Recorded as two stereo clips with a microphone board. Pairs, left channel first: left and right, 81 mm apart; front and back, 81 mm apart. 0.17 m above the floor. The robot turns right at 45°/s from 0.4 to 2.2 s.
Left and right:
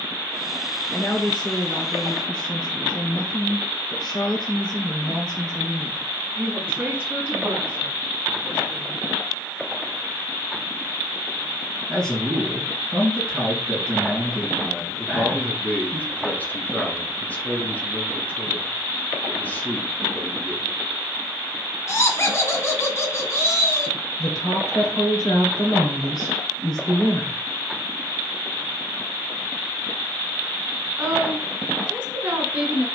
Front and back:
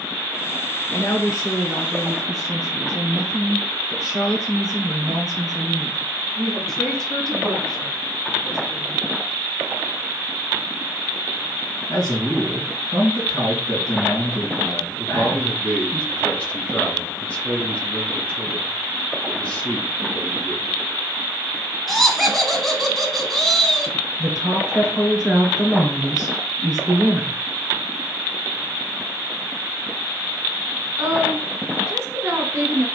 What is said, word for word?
An elder library essentially is nothing but charlatanism and nonsense underneath. We will trace her to Berkshire. As a rule, from the type that demanded our the body of babes dressed he traveled, his holy's naked turban, his sleep already written. The talk that holds out the longest is the winner. Um, just about big enough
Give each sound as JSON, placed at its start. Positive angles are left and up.
{"t": 0.9, "sound": "a woman speaking", "azimuth_deg": 35, "distance_m": 2.0}
{"t": 6.4, "sound": "a woman speaking", "azimuth_deg": -75, "distance_m": 1.4}
{"t": 11.9, "sound": "a man speaking", "azimuth_deg": 15, "distance_m": 2.5}
{"t": 15.0, "sound": "a man speaking", "azimuth_deg": 55, "distance_m": 1.1}
{"t": 21.9, "sound": "laughter", "azimuth_deg": 85, "distance_m": 1.2}
{"t": 24.2, "sound": "a woman speaking", "azimuth_deg": 95, "distance_m": 2.0}
{"t": 31.0, "sound": "a woman speaking", "azimuth_deg": -140, "distance_m": 1.7}